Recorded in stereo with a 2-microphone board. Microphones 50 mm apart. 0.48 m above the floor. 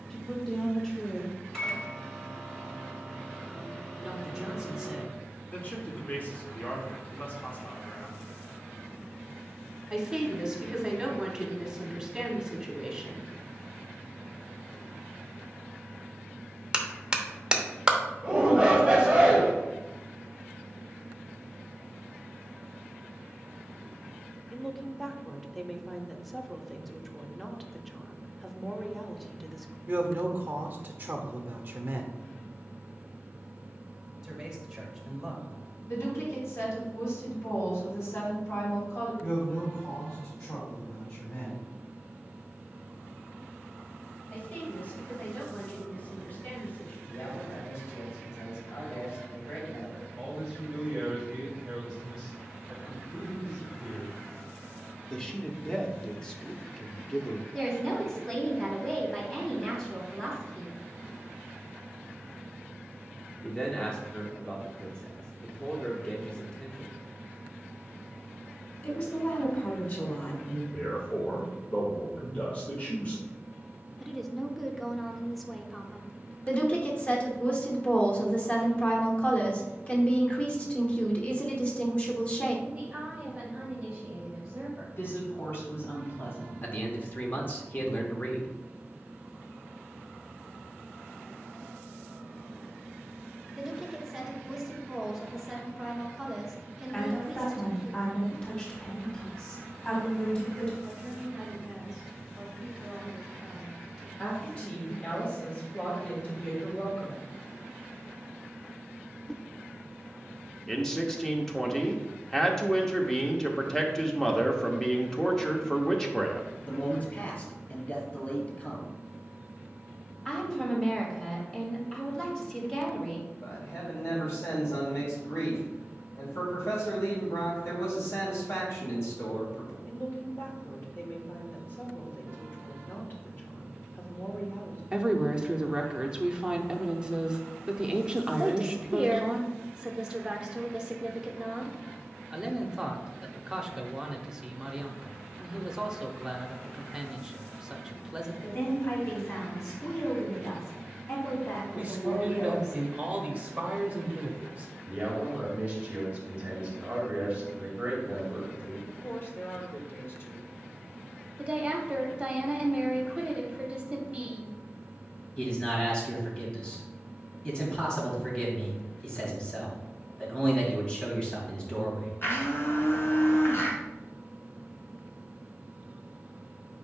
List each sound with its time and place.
0.1 s a woman speaking: 15° left (ahead or behind), 1.0 m
1.5 s a microwave: 10° left (ahead or behind), 1.6 m
4.0 s a man speaking: 15° right (ahead or behind), 1.0 m
5.5 s a man speaking: 35° left (ahead or behind), 1.1 m
9.9 s a woman speaking: 15° right (ahead or behind), 0.9 m
16.7 s a clap: 15° right (ahead or behind), 0.8 m
18.2 s a shout: 20° right (ahead or behind), 1.7 m
24.5 s a woman speaking: centre (ahead or behind), 0.8 m
29.9 s a man speaking: 40° right (ahead or behind), 1.0 m
34.2 s a man speaking: 10° right (ahead or behind), 1.7 m
35.9 s a woman speaking: 65° left (ahead or behind), 3 m
39.2 s a man speaking: 60° left (ahead or behind), 2.5 m
44.3 s a woman speaking: 35° left (ahead or behind), 3 m
47.1 s a man speaking: 65° left (ahead or behind), 3 m
50.2 s a man speaking: 10° right (ahead or behind), 2 m
55.1 s a man speaking: 15° left (ahead or behind), 0.8 m
57.5 s a woman speaking: 10° left (ahead or behind), 2.5 m
63.4 s a man speaking: 20° left (ahead or behind), 1.1 m
68.8 s a woman speaking: 50° left (ahead or behind), 3 m
70.7 s a man speaking: 30° left (ahead or behind), 1.7 m
74.0 s a woman speaking: centre (ahead or behind), 0.7 m
76.5 s a woman speaking: 25° left (ahead or behind), 1.2 m
82.7 s a woman speaking: 20° right (ahead or behind), 1.8 m
85.0 s a woman speaking: 55° left (ahead or behind), 2.5 m
86.6 s a man speaking: 40° left (ahead or behind), 1.1 m
93.6 s a woman speaking: 5° right (ahead or behind), 1.3 m
96.9 s a woman speaking: 20° left (ahead or behind), 1.4 m
100.8 s a woman speaking: 10° right (ahead or behind), 2.5 m
104.2 s a woman speaking: 30° left (ahead or behind), 1.5 m
109.3 s a whoosh: 15° left (ahead or behind), 0.5 m
110.7 s a man speaking: 10° left (ahead or behind), 0.8 m
116.7 s a man speaking: 35° left (ahead or behind), 2.5 m
120.2 s a woman speaking: 15° left (ahead or behind), 1.6 m
123.4 s a man speaking: 65° left (ahead or behind), 2.5 m
129.9 s a woman speaking: 45° left (ahead or behind), 1.3 m
134.9 s a woman speaking: 20° right (ahead or behind), 0.7 m
138.4 s a woman speaking: 15° right (ahead or behind), 0.7 m
142.3 s a man speaking: 15° right (ahead or behind), 0.7 m
148.4 s a woman speaking: 75° left (ahead or behind), 3 m
151.7 s a man speaking: 30° right (ahead or behind), 0.8 m
154.8 s a man speaking: 30° right (ahead or behind), 2 m
158.9 s a woman speaking: 50° left (ahead or behind), 1.0 m
161.4 s a woman speaking: 20° right (ahead or behind), 1.0 m
165.4 s a man speaking: 20° left (ahead or behind), 2.5 m
172.2 s a blender: 55° left (ahead or behind), 1.6 m